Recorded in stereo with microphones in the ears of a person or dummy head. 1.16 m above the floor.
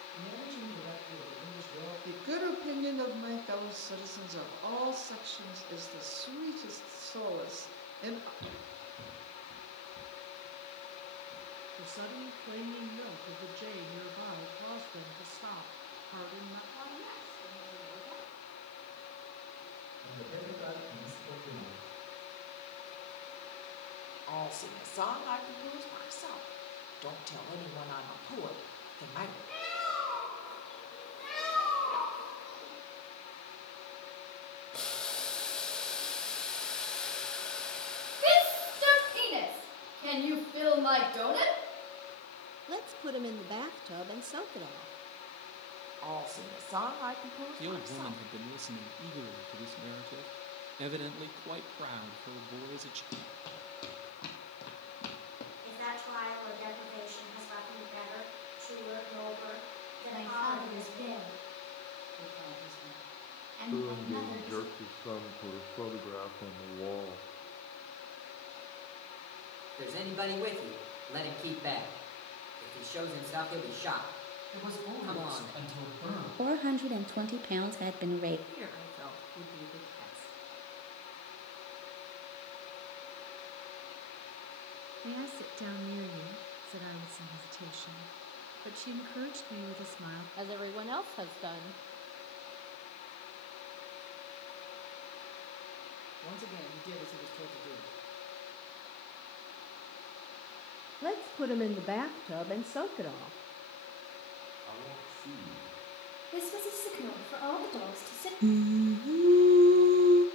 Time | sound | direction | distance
0.1 | a woman speaking | 55° right (ahead or behind) | 4.5 m
2.0 | a woman speaking | 70° right (ahead or behind) | 1.6 m
8.4 | footsteps | 60° right (ahead or behind) | 2 m
11.8 | a woman speaking | 55° right (ahead or behind) | 0.6 m
16.7 | a woman speaking | 15° right (ahead or behind) | 3.5 m
20.0 | a man speaking | 40° right (ahead or behind) | 7 m
24.3 | a woman speaking | 60° left (ahead or behind) | 2.5 m
29.5 | a bird | 5° left (ahead or behind) | 4.5 m
34.7 | boiling | 5° left (ahead or behind) | 1.2 m
38.2 | a shout | 40° right (ahead or behind) | 6 m
42.7 | a woman speaking | 30° right (ahead or behind) | 0.6 m
46.0 | a woman speaking | 20° right (ahead or behind) | 1.2 m
47.6 | a man speaking | 40° right (ahead or behind) | 0.8 m
53.1 | running footsteps | 25° left (ahead or behind) | 3.5 m
55.6 | a woman speaking | 60° right (ahead or behind) | 6.5 m
60.1 | a man speaking | 55° right (ahead or behind) | 4 m
63.7 | a man speaking | 15° left (ahead or behind) | 0.8 m
69.8 | a man speaking | 20° right (ahead or behind) | 3.5 m
74.5 | a man speaking | 35° right (ahead or behind) | 7 m
76.4 | a woman speaking | 40° right (ahead or behind) | 0.6 m
78.5 | a woman speaking | 10° right (ahead or behind) | 1.4 m
85.0 | a woman speaking | 70° right (ahead or behind) | 0.7 m
90.4 | a woman speaking | 25° right (ahead or behind) | 0.8 m
96.2 | a man speaking | 45° left (ahead or behind) | 1.7 m
101.0 | a woman speaking | 5° right (ahead or behind) | 0.7 m
104.6 | a man speaking | 30° right (ahead or behind) | 2.5 m
106.3 | a woman speaking | 30° left (ahead or behind) | 3.5 m
108.4 | singing | 55° right (ahead or behind) | 0.7 m